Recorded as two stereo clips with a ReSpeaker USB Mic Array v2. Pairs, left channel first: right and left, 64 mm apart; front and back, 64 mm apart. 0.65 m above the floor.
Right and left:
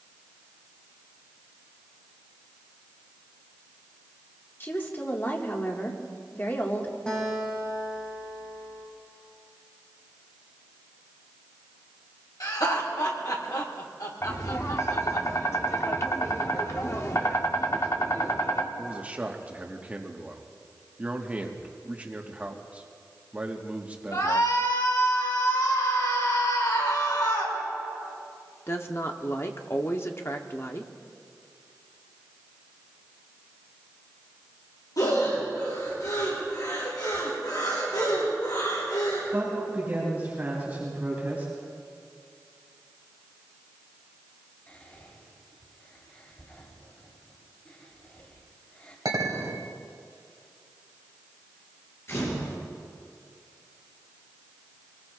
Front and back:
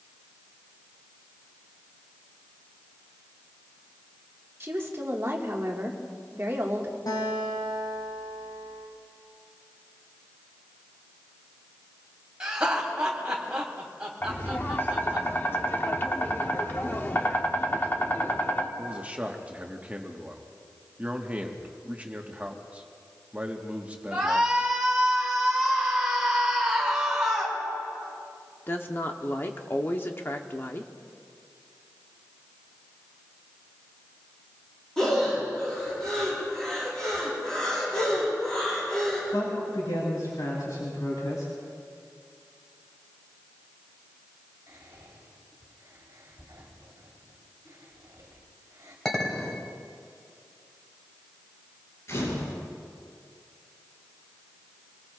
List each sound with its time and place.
4.6 s a woman speaking: 140° right, 1.8 m
7.1 s a guitar: 15° right, 5 m
12.4 s laughter: 100° right, 3.5 m
14.2 s tapping: 55° right, 1.0 m
18.8 s a man speaking: 135° left, 1.3 m
24.1 s a shout: 100° right, 5.5 m
28.7 s a woman speaking: 50° right, 1.1 m
35.0 s breathing: 80° right, 8 m
39.3 s a man speaking: 25° left, 5.5 m
44.7 s whispering: 150° right, 3 m
49.0 s a clink: 85° left, 2 m
52.1 s a camera shutter: 40° right, 7 m